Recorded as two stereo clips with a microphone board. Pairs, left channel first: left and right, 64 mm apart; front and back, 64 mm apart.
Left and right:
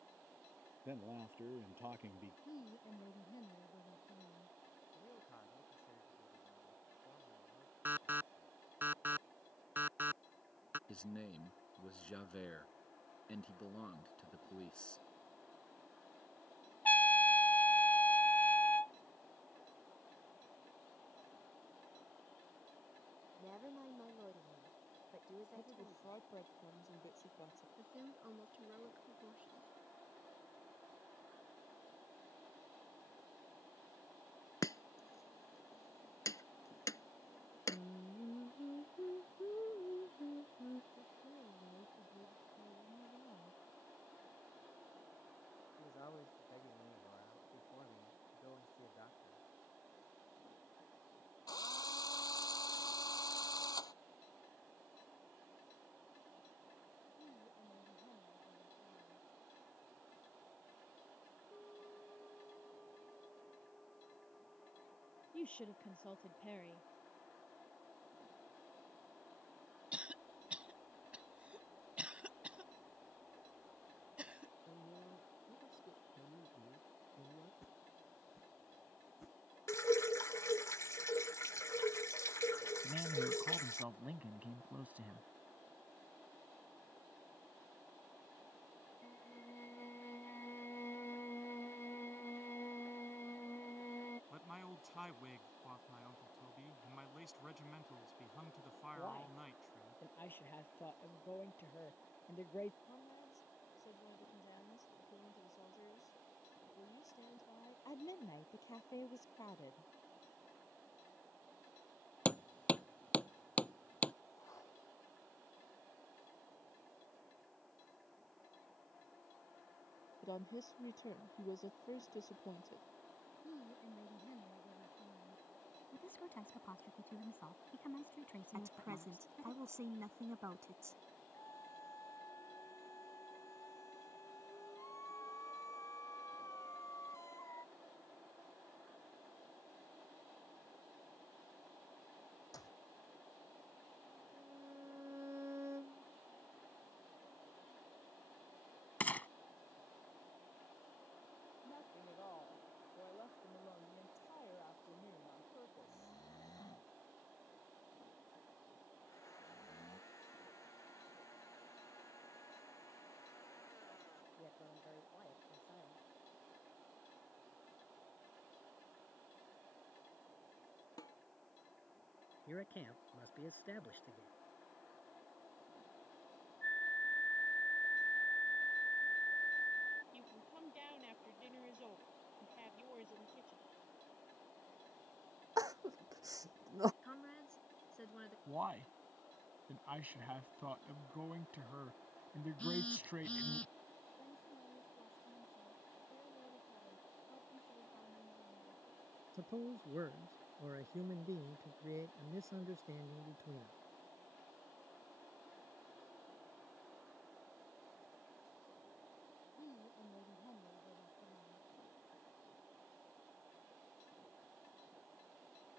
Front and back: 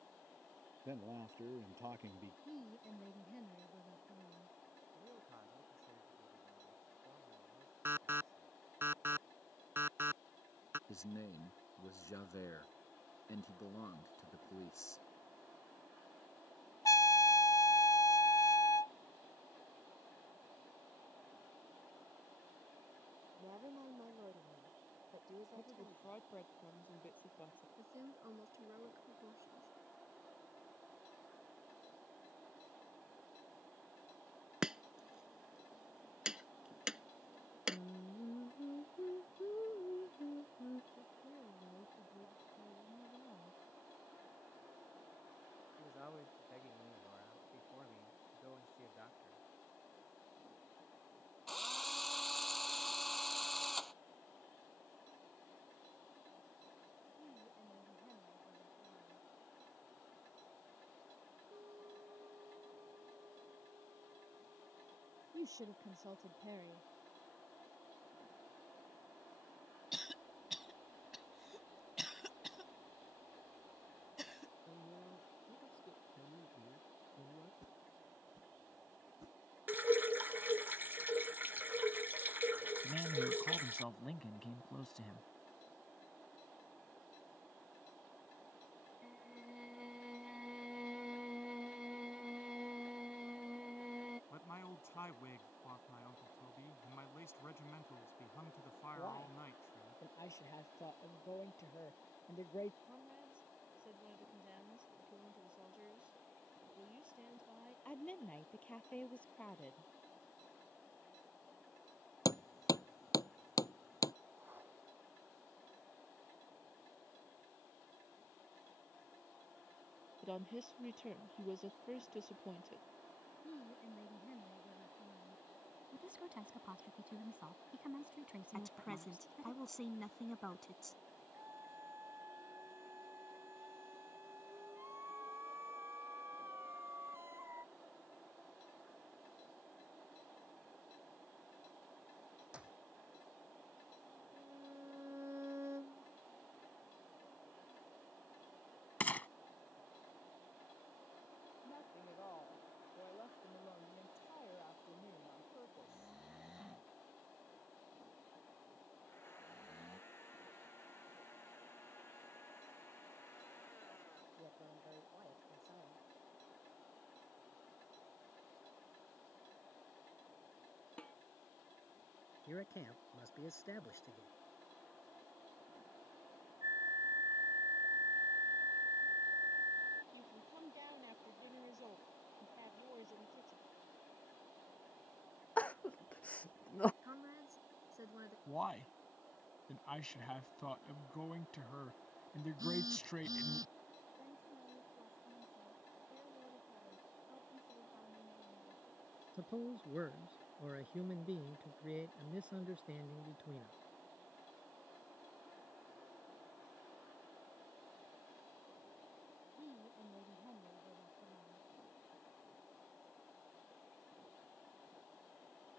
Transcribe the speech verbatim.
Then laughter and talking began. He and Lady Henry were left alone. Leo Kaza decided to give his wife one more look. His name was Javert, and he belonged to the police. Never mind my loitering, but do it better than fried breadcrumbs and bits of butter. Assumed almost heroic proportions. He was always begging Leonora, before me, to go and see a doctor. He and Lady Henry were left alone. You should have consulted Perry. And now, let us get pen and ink and write. The man who called himself Lincoln came close to him. Let my old tie wig, quoth my Uncle Toby, and my laced regimentals be hung to the fire Why? all night, Trim. Then I should have thought of going to her, and the great comrades, said one of the condemned, appealing to the soldiers. Will you stand by? At midnight, the cafe was crowded. But on his return, he was at first disappointed. He and Lady Henry were left alone. With this grotesque apostrophe to himself, he commenced retracing At present, I will say nothing about it. Nothing at all, though I left them alone the entire afternoon on purpose. She had grown very quiet and silent. Here a camp must be established again. You can come down after dinner is over and have yours in the kitchen. No. Comrades, said one of the... Why? Then I should have thought of going to her in the great strait and... Then Semelius blessed him and said, Fair Lord of Heaven, help and save thy name alone. Suppose words, or a human being, to create a misunderstanding between us. He and Lady Henry were left alone.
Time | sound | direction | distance
0.8 | a man speaking | 140° right | ?
2.5 | a woman speaking | 85° left | ?
5.0 | a man speaking | 140° left | ?
7.8 | an alarm | 140° right | ?
10.9 | a man speaking | 20° left | ?
16.9 | a trumpet | 25° left | ?
23.4 | a woman speaking | 165° right | ?
25.6 | a woman speaking | 65° left | ?
27.8 | a woman speaking | 155° right | ?
34.6 | chopping | 105° left | ?
37.7 | singing | 50° left | ?
40.9 | a woman speaking | 75° left | ?
45.8 | a man speaking | 100° left | ?
51.5 | a drill | 90° left | ?
57.2 | a woman speaking | 85° left | ?
61.5 | a bell | 170° left | ?
65.3 | a woman speaking | 160° left | ?
69.9 | a cough | 105° right | ?
74.7 | a woman speaking | 70° left | ?
77.6 | a whoosh | 175° right | ?
79.7 | dripping | 125° left | ?
82.8 | a man speaking | 75° right | ?
89.0 | a violin | 110° left | ?
94.3 | a man speaking | 5° right | ?
99.0 | a man speaking | 35° left | ?
102.8 | a woman speaking | 110° left | ?
107.8 | a woman speaking | 70° left | ?
112.2 | hammering | 20° left | ?
114.2 | a whoosh | 125° left | ?
120.2 | a woman speaking | 100° left | ?
123.4 | a woman speaking | 65° left | ?
125.9 | a woman speaking | 125° left | ?
128.5 | a woman speaking | 85° right | ?
131.3 | a scream | 130° left | ?
142.5 | a clap | 110° left | ?
144.3 | a violin | 135° right | ?
149.0 | a gunshot | 45° left | ?
151.6 | a woman speaking | 50° left | ?
155.8 | snoring | 100° left | ?
159.0 | a blender | 55° left | ?
164.3 | a woman speaking | 150° left | ?
171.0 | dishes clattering | 75° left | ?
172.5 | a man speaking | 35° left | ?
176.6 | a flute | 160° left | ?
180.1 | a woman speaking | 160° right | ?
185.6 | crying | 70° right | ?
187.0 | a woman speaking | 165° left | ?
188.5 | a man speaking | 70° right | ?
192.6 | a phone buzzing | 160° left | ?
194.2 | a woman speaking | 125° left | ?
199.3 | a man speaking | 110° right | ?
209.6 | a woman speaking | 125° left | ?